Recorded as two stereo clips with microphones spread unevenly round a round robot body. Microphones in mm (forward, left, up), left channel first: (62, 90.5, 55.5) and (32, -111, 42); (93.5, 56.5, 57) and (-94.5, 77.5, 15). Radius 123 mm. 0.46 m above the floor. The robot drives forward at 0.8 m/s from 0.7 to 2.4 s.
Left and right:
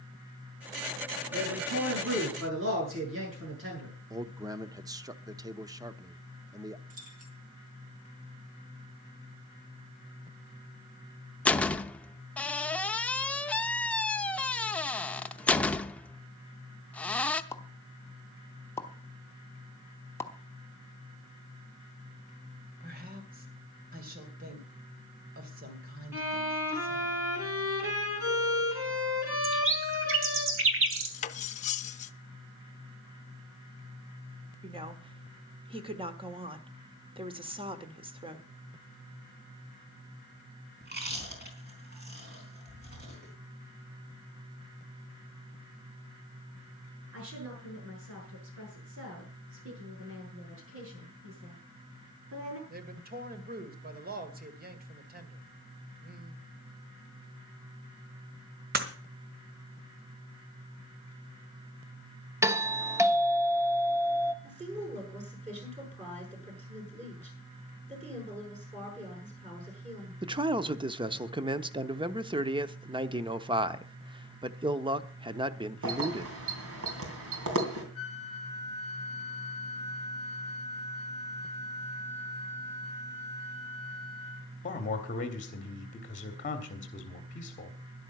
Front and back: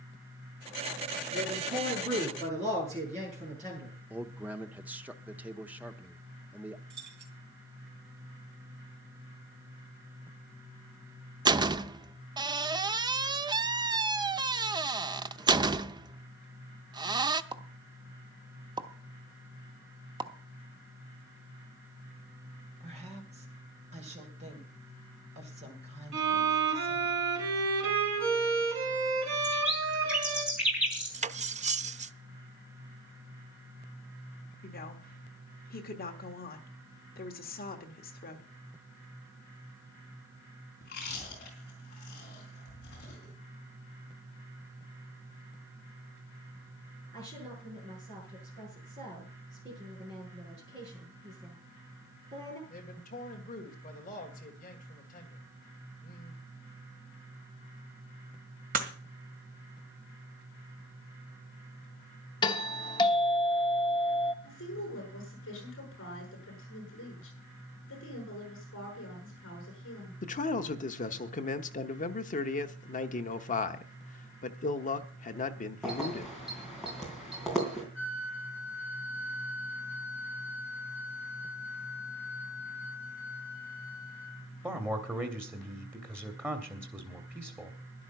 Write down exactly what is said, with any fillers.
It had been torn and bruised by the logs he had yanked from the tender. Old Grammont had struck the table sharply, and the... Perhaps I shall think of some kind things to say. You know, he could not go on. There was a sob in his throat. I should not permit myself to express it so, speaking with a man of no education, he said. But I meant... They had been torn and bruised by the logs he had yanked from the tender. Mm. A single look was sufficient to apprise the prickly leech that the invalid was far beyond his powers of healing. The trials of this vessel commenced on November thirtieth, nineteen oh five, but ill luck had not been eluded. Far more courageous than he, because her conscience was more peaceful.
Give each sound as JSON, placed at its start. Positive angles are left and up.
{"t": 1.3, "sound": "a man speaking", "azimuth_deg": -125, "distance_m": 8.0}
{"t": 4.1, "sound": "a man speaking", "azimuth_deg": -140, "distance_m": 0.7}
{"t": 6.9, "sound": "keys jangling", "azimuth_deg": -155, "distance_m": 3.0}
{"t": 11.4, "sound": "a door slam", "azimuth_deg": 165, "distance_m": 0.5}
{"t": 17.5, "sound": "a pop", "azimuth_deg": 155, "distance_m": 1.0}
{"t": 22.8, "sound": "a woman speaking", "azimuth_deg": -140, "distance_m": 3.0}
{"t": 26.1, "sound": "a violin", "azimuth_deg": -175, "distance_m": 4.0}
{"t": 29.4, "sound": "a bird", "azimuth_deg": -105, "distance_m": 2.5}
{"t": 31.1, "sound": "cutlery clinking", "azimuth_deg": 135, "distance_m": 0.6}
{"t": 34.6, "sound": "a woman speaking", "azimuth_deg": -45, "distance_m": 1.7}
{"t": 40.8, "sound": "chewing", "azimuth_deg": -60, "distance_m": 4.0}
{"t": 47.1, "sound": "a woman speaking", "azimuth_deg": -125, "distance_m": 7.0}
{"t": 52.7, "sound": "a man speaking", "azimuth_deg": -65, "distance_m": 2.0}
{"t": 58.7, "sound": "breaking glass", "azimuth_deg": -140, "distance_m": 1.5}
{"t": 62.4, "sound": "a doorbell", "azimuth_deg": -65, "distance_m": 1.1}
{"t": 64.4, "sound": "a woman speaking", "azimuth_deg": -45, "distance_m": 8.0}
{"t": 70.2, "sound": "a man speaking", "azimuth_deg": -50, "distance_m": 0.8}
{"t": 75.8, "sound": "keys jangling", "azimuth_deg": -100, "distance_m": 3.0}
{"t": 77.9, "sound": "a flute", "azimuth_deg": -155, "distance_m": 7.0}
{"t": 84.6, "sound": "a man speaking", "azimuth_deg": 115, "distance_m": 1.6}